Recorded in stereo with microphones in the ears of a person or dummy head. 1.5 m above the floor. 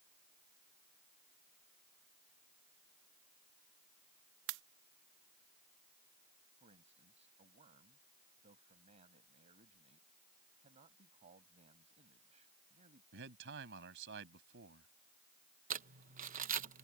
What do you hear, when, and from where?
4.5 s a pop: 80° right
6.6 s a man speaking: 40° right (ahead or behind)
13.1 s a man speaking: 75° right (ahead or behind)
15.7 s crumpling: 45° right (ahead or behind)